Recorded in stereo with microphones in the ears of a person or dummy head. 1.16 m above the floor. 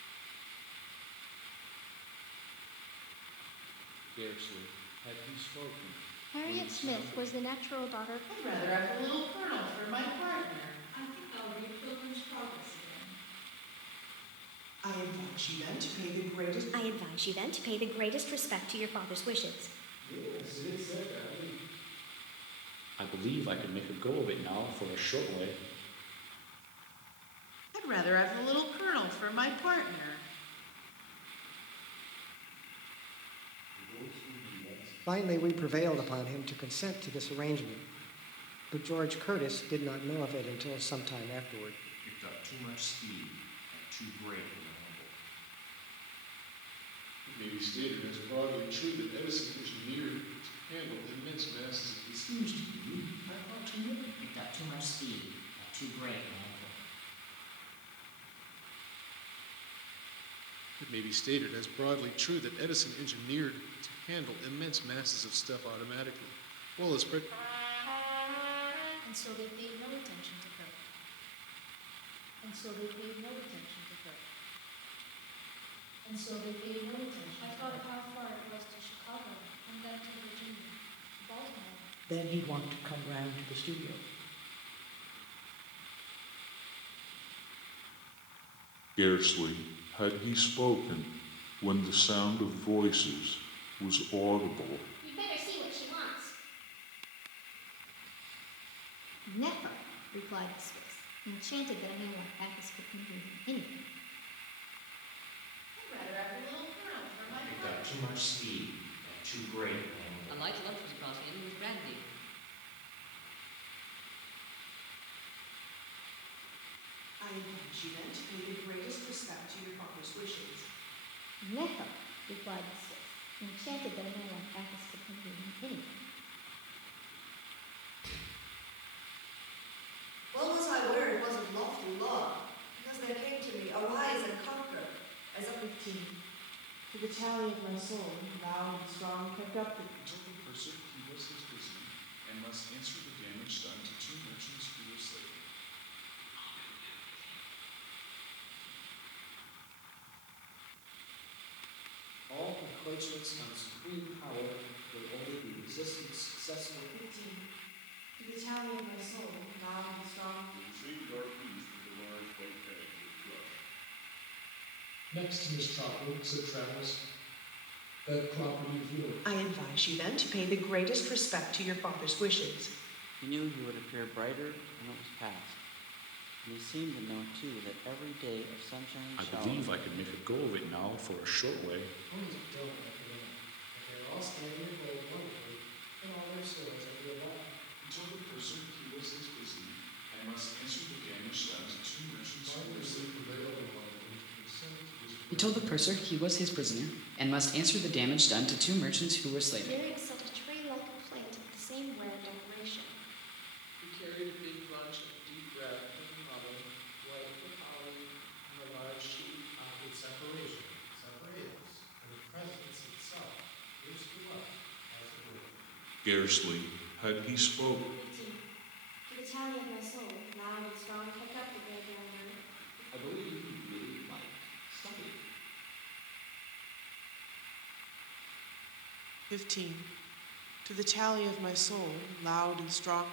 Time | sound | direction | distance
4.2 | a man speaking | 25° right (ahead or behind) | 0.9 m
6.3 | a woman speaking | 20° left (ahead or behind) | 0.7 m
8.3 | a woman speaking | 25° right (ahead or behind) | 3 m
10.9 | a woman speaking | 40° left (ahead or behind) | 4 m
14.8 | a woman speaking | 80° right | 3.5 m
16.7 | a woman speaking | 35° right (ahead or behind) | 0.8 m
20.0 | a man speaking | 5° left (ahead or behind) | 3.5 m
23.0 | a man speaking | 35° right (ahead or behind) | 1.0 m
27.7 | a woman speaking | 70° left (ahead or behind) | 0.8 m
33.7 | a man speaking | centre (ahead or behind) | 6 m
35.1 | a man speaking | centre (ahead or behind) | 0.5 m
41.8 | a man speaking | 55° left (ahead or behind) | 1.9 m
47.3 | a man speaking | 60° right (ahead or behind) | 2.5 m
52.0 | a man speaking | 75° right (ahead or behind) | 3 m
54.0 | a man speaking | 55° left (ahead or behind) | 2 m
60.8 | a man speaking | 65° right (ahead or behind) | 0.5 m
67.3 | a trumpet | 30° right (ahead or behind) | 1.2 m
69.0 | a woman speaking | 60° right (ahead or behind) | 1.2 m
72.4 | a woman speaking | 20° right (ahead or behind) | 1.0 m
76.0 | a woman speaking | 25° left (ahead or behind) | 5.5 m
77.4 | a woman speaking | 80° right | 3.5 m
82.1 | a man speaking | 15° right (ahead or behind) | 1.1 m
89.0 | a man speaking | 20° left (ahead or behind) | 0.5 m
95.0 | a woman speaking | 75° right (ahead or behind) | 1.6 m
99.3 | a woman speaking | 70° left (ahead or behind) | 0.6 m
105.8 | a woman speaking | 15° right (ahead or behind) | 6 m
107.3 | a man speaking | 15° left (ahead or behind) | 5 m
110.3 | a man speaking | 50° right (ahead or behind) | 1.8 m
117.2 | a woman speaking | 25° right (ahead or behind) | 4 m
121.4 | a woman speaking | 10° left (ahead or behind) | 0.7 m
128.0 | a door slam | 30° right (ahead or behind) | 4.5 m
130.3 | a woman speaking | 85° right | 4.5 m
135.6 | a woman speaking | 45° right (ahead or behind) | 1.2 m
140.0 | a man speaking | 25° right (ahead or behind) | 2 m
146.3 | whispering | 40° left (ahead or behind) | 1.7 m
152.3 | a man speaking | 15° left (ahead or behind) | 2.5 m
156.9 | a woman speaking | 65° right (ahead or behind) | 2 m
160.5 | a man speaking | 5° right (ahead or behind) | 6 m
165.1 | a man speaking | 25° left (ahead or behind) | 5.5 m
169.2 | a woman speaking | 5° left (ahead or behind) | 1.4 m
173.2 | a man speaking | 25° right (ahead or behind) | 0.6 m
179.2 | a man speaking | 60° right (ahead or behind) | 0.8 m
182.1 | a man speaking | 70° right (ahead or behind) | 4 m
187.8 | a man speaking | 5° right (ahead or behind) | 4 m
192.5 | a man speaking | 85° right | 5.5 m
195.3 | a man speaking | centre (ahead or behind) | 0.6 m
199.6 | a woman speaking | 55° right (ahead or behind) | 2.0 m
203.8 | a woman speaking | 70° right (ahead or behind) | 3 m
209.6 | a man speaking | 40° left (ahead or behind) | 2.5 m
216.1 | a man speaking | 65° right (ahead or behind) | 1.2 m
218.0 | a woman speaking | 30° left (ahead or behind) | 3 m
222.9 | a man speaking | 10° right (ahead or behind) | 1.7 m
229.3 | a woman speaking | 65° right (ahead or behind) | 0.6 m